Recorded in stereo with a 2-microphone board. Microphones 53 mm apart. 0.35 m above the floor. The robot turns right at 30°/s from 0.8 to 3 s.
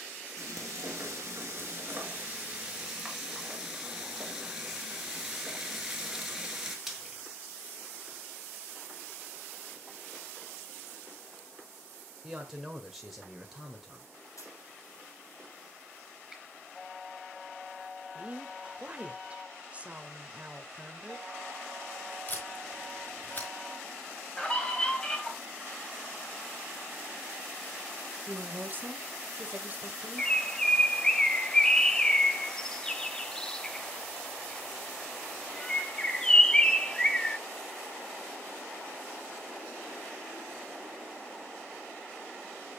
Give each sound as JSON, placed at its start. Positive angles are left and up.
{"t": 0.4, "sound": "frying", "azimuth_deg": -75, "distance_m": 2.0}
{"t": 6.9, "sound": "frying", "side_deg": -5, "distance_m": 1.9}
{"t": 12.2, "sound": "a man speaking", "side_deg": -5, "distance_m": 1.3}
{"t": 14.4, "sound": "a dropped coin", "side_deg": 80, "distance_m": 4.0}
{"t": 16.3, "sound": "a finger snap", "side_deg": -5, "distance_m": 4.0}
{"t": 18.1, "sound": "a woman speaking", "side_deg": -25, "distance_m": 0.9}
{"t": 22.3, "sound": "tape being pulled", "side_deg": 35, "distance_m": 5.0}
{"t": 24.4, "sound": "a scream", "side_deg": 15, "distance_m": 2.5}
{"t": 28.3, "sound": "a woman speaking", "side_deg": -40, "distance_m": 1.1}
{"t": 30.2, "sound": "a bird", "side_deg": 15, "distance_m": 0.6}